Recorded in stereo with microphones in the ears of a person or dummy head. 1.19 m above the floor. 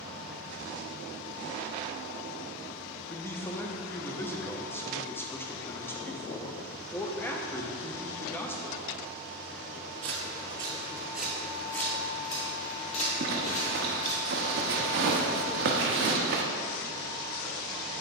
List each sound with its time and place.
3.1 s a man speaking: 10° left (ahead or behind), 0.8 m
10.0 s footsteps: 35° right (ahead or behind), 1.6 m; by 14.2 s 50° left (ahead or behind), 3 m
13.2 s a zipper: 55° right (ahead or behind), 0.9 m